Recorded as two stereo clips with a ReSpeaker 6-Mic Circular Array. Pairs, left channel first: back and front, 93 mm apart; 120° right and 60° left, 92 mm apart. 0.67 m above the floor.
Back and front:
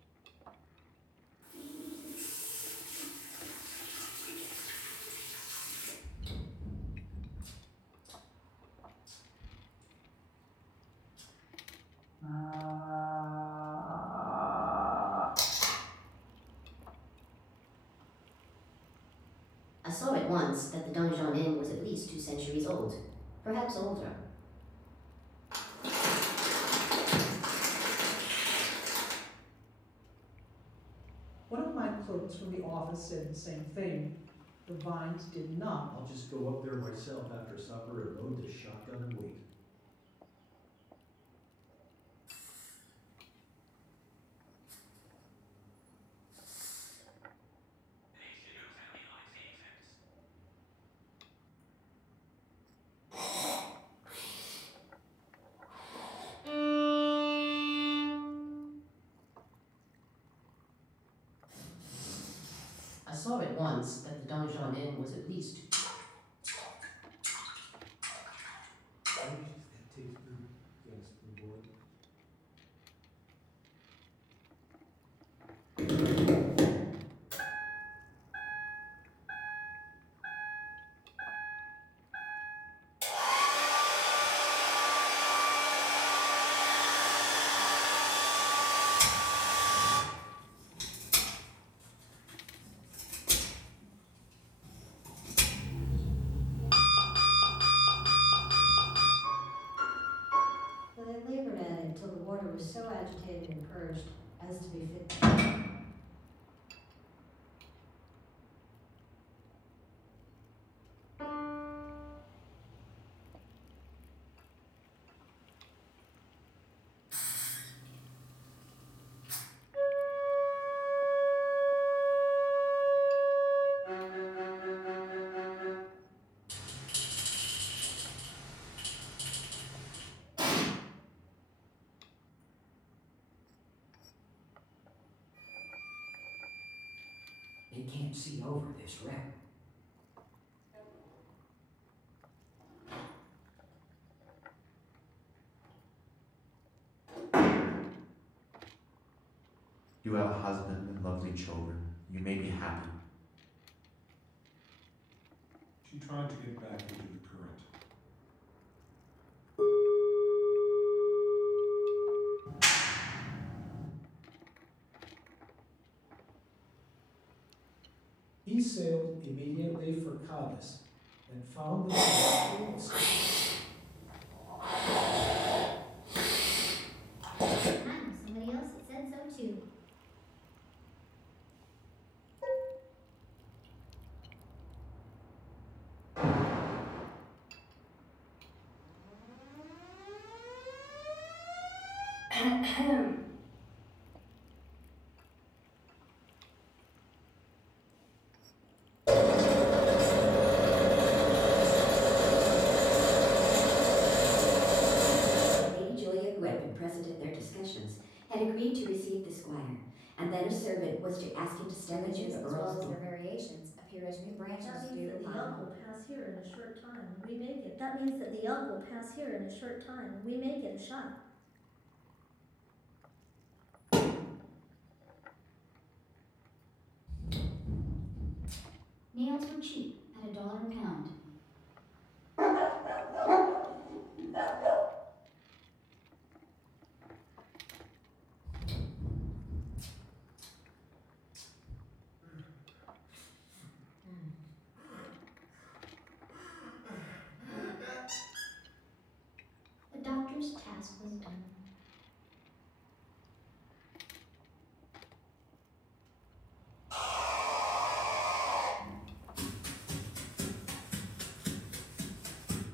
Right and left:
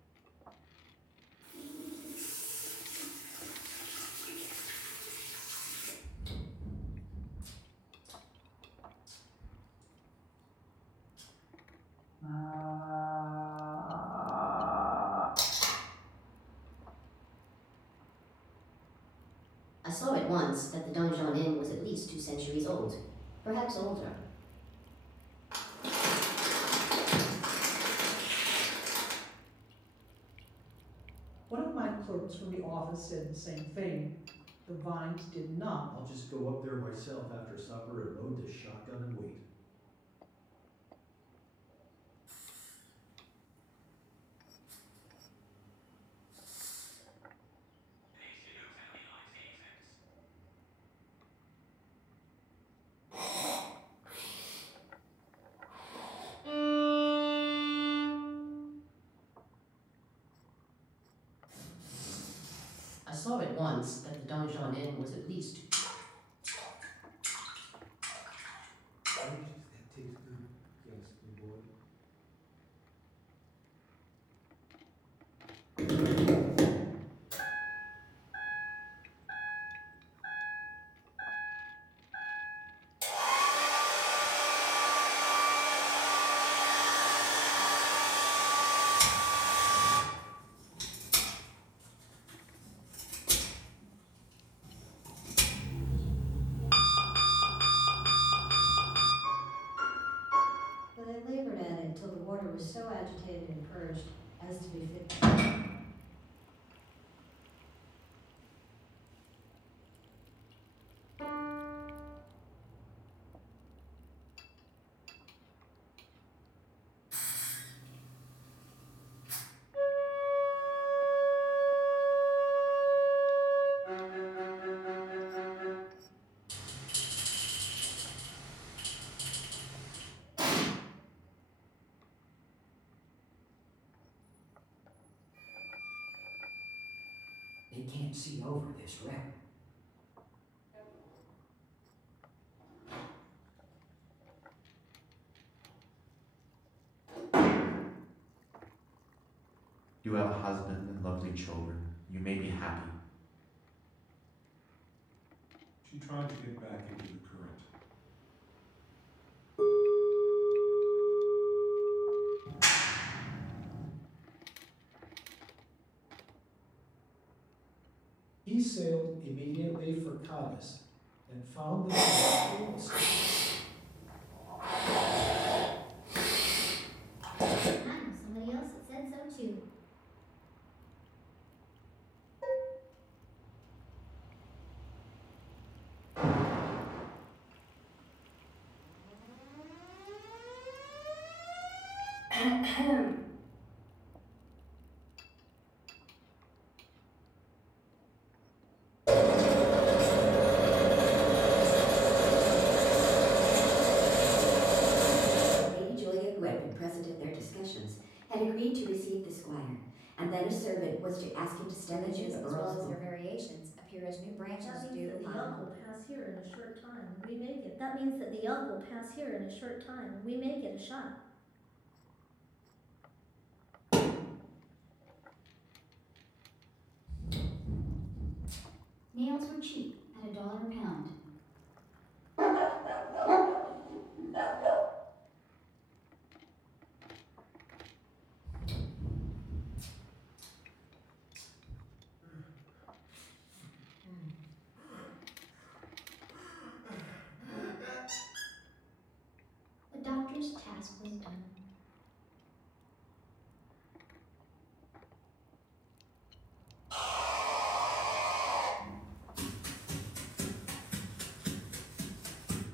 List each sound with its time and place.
1.4 s a running tap: 160° right, 1.2 m
6.0 s chewing: 155° right, 1.5 m
12.2 s frying: 130° right, 0.7 m
15.4 s tape being pulled: 140° right, 0.5 m
19.8 s a woman speaking: 105° right, 1.1 m
25.5 s crumpling: 25° left, 1.1 m
28.2 s a hiss: 120° right, 0.7 m
31.5 s a woman speaking: 135° left, 1.0 m
35.9 s a man speaking: 55° left, 0.6 m
42.3 s a hiss: 20° left, 1.2 m
48.1 s whispering: 110° right, 1.8 m
53.1 s breathing: 95° left, 0.6 m
56.4 s a violin: 90° left, 0.6 m
61.5 s tearing paper: 155° right, 0.8 m
63.1 s a woman speaking: 150° left, 1.2 m
65.7 s a splash: 15° right, 1.0 m
69.2 s a man speaking: 40° left, 0.8 m
75.8 s tapping: 10° left, 0.5 m
77.3 s a chime: 110° right, 1.6 m
83.0 s a hair dryer: 120° right, 1.9 m
89.0 s scissors: 135° right, 1.5 m
95.4 s an alarm clock: straight behind, 0.7 m
99.2 s a piano: 150° right, 1.4 m
101.0 s a woman speaking: 110° right, 2.0 m
105.1 s a door slam: 125° right, 1.1 m
111.2 s a piano: 105° right, 0.8 m
117.1 s a hiss: 110° right, 1.5 m
119.7 s a flute: 110° right, 1.8 m
123.8 s a violin: 155° right, 1.7 m
126.5 s a bell: 115° right, 1.8 m
130.4 s an explosion: 25° left, 0.6 m
135.3 s a flute: 160° left, 1.4 m
137.7 s a man speaking: 60° left, 1.3 m
140.7 s a drawer: 120° right, 1.5 m
147.3 s hammering: 70° left, 0.6 m
150.0 s a man speaking: 175° right, 0.6 m
155.8 s a man speaking: 105° right, 1.2 m
159.6 s a bell: 165° right, 1.0 m
162.5 s a clap: 95° right, 0.6 m
168.5 s a man speaking: 45° right, 1.2 m
171.9 s breathing: 5° right, 1.2 m
177.8 s a woman speaking: 80° left, 1.4 m
182.4 s dishes clattering: 145° left, 0.6 m
186.2 s an alarm: 30° left, 0.9 m
192.3 s throat clearing: 95° left, 1.1 m
199.1 s a drill: 155° right, 1.8 m
205.7 s a woman speaking: 165° right, 1.1 m
211.9 s a woman speaking: 25° right, 0.8 m
214.6 s a woman speaking: 130° right, 1.1 m
217.8 s a woman speaking: 5° left, 0.5 m
223.9 s a thud: 25° left, 0.9 m
227.1 s chewing: 105° right, 0.8 m
229.1 s a woman speaking: 70° right, 1.2 m
232.4 s a dog barking: 60° left, 0.6 m
238.4 s chewing: 140° right, 1.4 m
242.2 s crying: 75° right, 1.3 m
248.1 s a squeak: 115° right, 1.8 m
249.9 s a woman speaking: 105° right, 1.8 m
256.9 s sawing: 45° left, 1.0 m
258.8 s footsteps: 150° right, 1.8 m; by 262.6 s 35° left, 1.1 m